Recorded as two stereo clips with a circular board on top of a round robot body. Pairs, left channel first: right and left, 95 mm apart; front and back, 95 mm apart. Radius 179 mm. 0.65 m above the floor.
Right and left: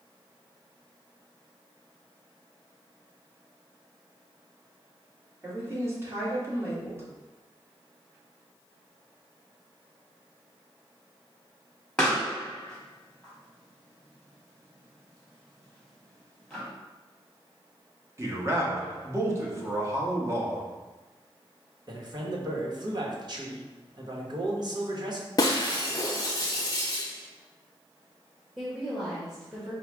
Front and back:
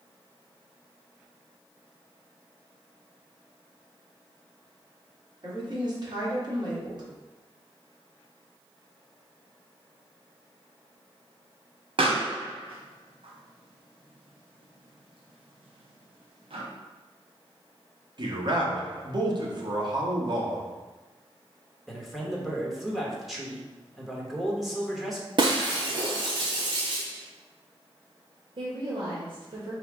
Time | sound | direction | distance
5.4 | a woman speaking | 150° left | 2 m
12.0 | a pop | 175° right | 1.3 m
18.2 | a man speaking | 145° left | 1.4 m
21.9 | a man speaking | 90° left | 1.3 m
25.4 | breaking glass | 140° right | 0.5 m
28.6 | a woman speaking | 175° left | 1.3 m